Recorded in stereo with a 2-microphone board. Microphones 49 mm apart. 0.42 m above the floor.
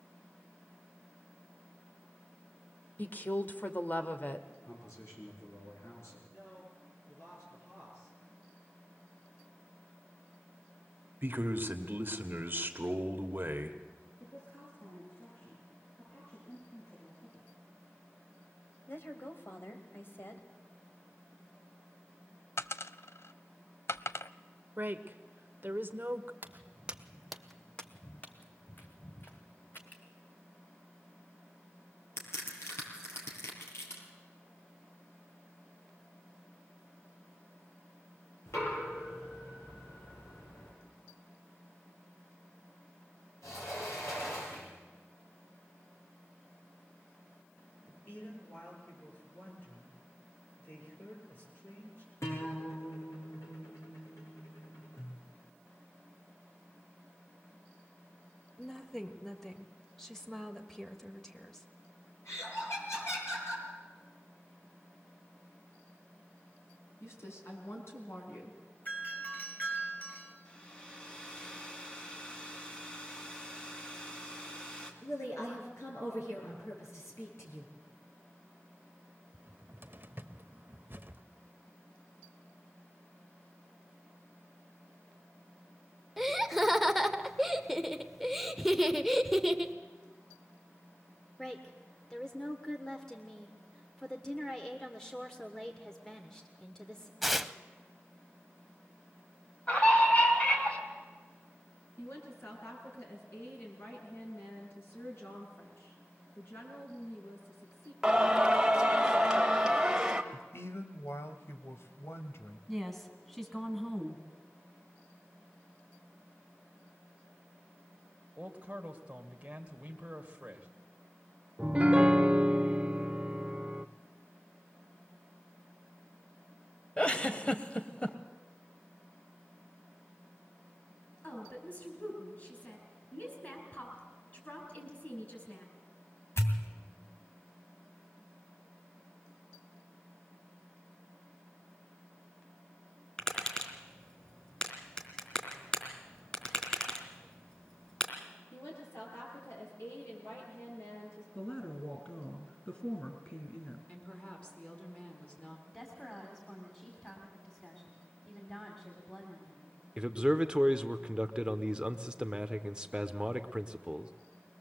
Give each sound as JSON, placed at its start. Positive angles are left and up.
{"t": 3.0, "sound": "a woman speaking", "side_deg": 40, "distance_m": 1.2}
{"t": 4.6, "sound": "a man speaking", "side_deg": 70, "distance_m": 8.0}
{"t": 6.3, "sound": "a man speaking", "side_deg": 75, "distance_m": 8.5}
{"t": 11.2, "sound": "a man speaking", "side_deg": -45, "distance_m": 1.5}
{"t": 14.2, "sound": "a woman speaking", "side_deg": 60, "distance_m": 8.0}
{"t": 18.9, "sound": "a woman speaking", "side_deg": 55, "distance_m": 2.5}
{"t": 22.6, "sound": "a dropped coin", "side_deg": 65, "distance_m": 0.5}
{"t": 24.8, "sound": "a woman speaking", "side_deg": -45, "distance_m": 1.0}
{"t": 26.4, "sound": "footsteps", "side_deg": -45, "distance_m": 0.8}
{"t": 29.9, "sound": "a finger snap", "side_deg": 35, "distance_m": 3.5}
{"t": 32.2, "sound": "a crack", "side_deg": 65, "distance_m": 3.5}
{"t": 38.5, "sound": "knocking", "side_deg": 80, "distance_m": 8.0}
{"t": 43.4, "sound": "a sliding door", "side_deg": 80, "distance_m": 7.5}
{"t": 47.9, "sound": "a man speaking", "side_deg": 50, "distance_m": 8.0}
{"t": 52.2, "sound": "a guitar", "side_deg": 75, "distance_m": 5.5}
{"t": 58.6, "sound": "a woman speaking", "side_deg": 10, "distance_m": 1.6}
{"t": 62.2, "sound": "laughter", "side_deg": 65, "distance_m": 8.0}
{"t": 67.0, "sound": "a woman speaking", "side_deg": 65, "distance_m": 4.5}
{"t": 68.8, "sound": "a doorbell", "side_deg": 40, "distance_m": 3.0}
{"t": 70.5, "sound": "a hair dryer", "side_deg": 20, "distance_m": 2.5}
{"t": 75.0, "sound": "a woman speaking", "side_deg": 75, "distance_m": 7.0}
{"t": 79.3, "sound": "a cupboard door", "side_deg": -45, "distance_m": 0.9}
{"t": 86.2, "sound": "laughter", "side_deg": 0, "distance_m": 1.2}
{"t": 91.4, "sound": "a woman speaking", "side_deg": 15, "distance_m": 1.3}
{"t": 97.2, "sound": "tearing paper", "side_deg": -5, "distance_m": 0.6}
{"t": 99.7, "sound": "a scream", "side_deg": 35, "distance_m": 4.5}
{"t": 102.0, "sound": "a woman speaking", "side_deg": 60, "distance_m": 4.0}
{"t": 108.0, "sound": "singing", "side_deg": -10, "distance_m": 1.4}
{"t": 110.3, "sound": "a man speaking", "side_deg": 65, "distance_m": 1.8}
{"t": 112.7, "sound": "a woman speaking", "side_deg": 5, "distance_m": 2.5}
{"t": 118.4, "sound": "a man speaking", "side_deg": -25, "distance_m": 2.0}
{"t": 121.6, "sound": "a piano", "side_deg": -25, "distance_m": 0.7}
{"t": 127.0, "sound": "a giggle", "side_deg": 25, "distance_m": 1.1}
{"t": 131.2, "sound": "a woman speaking", "side_deg": 40, "distance_m": 5.5}
{"t": 136.4, "sound": "a pop", "side_deg": 70, "distance_m": 2.0}
{"t": 143.2, "sound": "tapping", "side_deg": 15, "distance_m": 3.0}
{"t": 148.5, "sound": "a woman speaking", "side_deg": 75, "distance_m": 7.5}
{"t": 151.3, "sound": "a woman speaking", "side_deg": 25, "distance_m": 3.5}
{"t": 153.9, "sound": "a woman speaking", "side_deg": 30, "distance_m": 5.0}
{"t": 155.7, "sound": "a woman speaking", "side_deg": 20, "distance_m": 2.5}
{"t": 160.0, "sound": "a man speaking", "side_deg": -15, "distance_m": 0.8}